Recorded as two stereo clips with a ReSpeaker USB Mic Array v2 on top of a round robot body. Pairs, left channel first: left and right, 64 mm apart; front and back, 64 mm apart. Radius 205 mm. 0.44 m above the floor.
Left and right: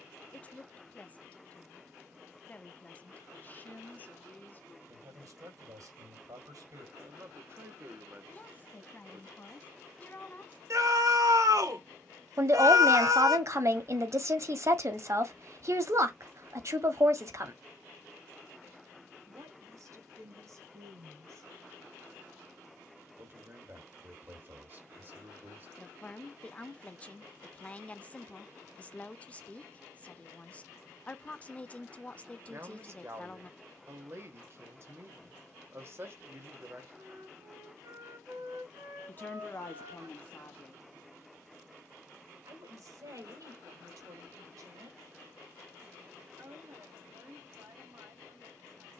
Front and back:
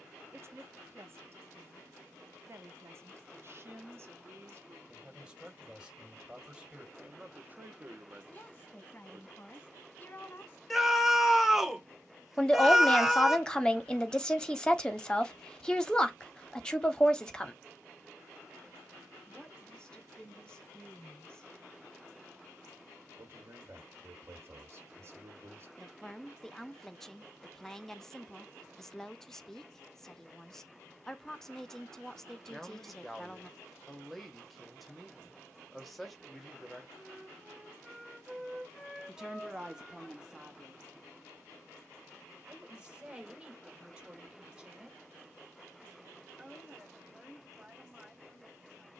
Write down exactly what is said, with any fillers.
It's with pleasant thoughts, very pleasant. Shins and knees and have instructed us in the proper spirit. I have the tray for you, Majesty. Yes, said Dragon Forth. You're all asked. No! When the old man saw them coming in the distance, he said to himself, "Here's luck! A troop of horses come." What must have been these feelings? Don't you dream back, dear playfellows, and see your bliss? The firm, the unflinching, the plain and simple, the slow to speak, said he once, are approximating towards their duty to their fellow men. A lady came to meet me, of such beauty that I... She turned her eyes upon them sadly. I wouldn't say anything, retorted Aunt Janet. Some men are the very dynamite of lady time.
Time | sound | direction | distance
0.3 | a woman speaking | 150° left | 1.1 m
3.3 | a woman speaking | 145° left | 1.6 m
4.9 | a man speaking | 100° right | 4 m
7.0 | a man speaking | 125° right | 1.1 m
8.3 | a woman speaking | 45° left | 1.1 m
10.7 | a scream | 95° right | 1.6 m
12.4 | a woman speaking | 70° right | 1.5 m
19.3 | a woman speaking | 75° right | 3 m
23.2 | a man speaking | 135° right | 1.9 m
25.8 | a woman speaking | 75° left | 0.9 m
32.5 | a man speaking | 85° right | 1.8 m
36.9 | a flute | 85° right | 3.5 m
39.1 | a woman speaking | 115° left | 1.2 m
42.5 | a woman speaking | 100° right | 3.5 m
46.4 | a woman speaking | 95° right | 3 m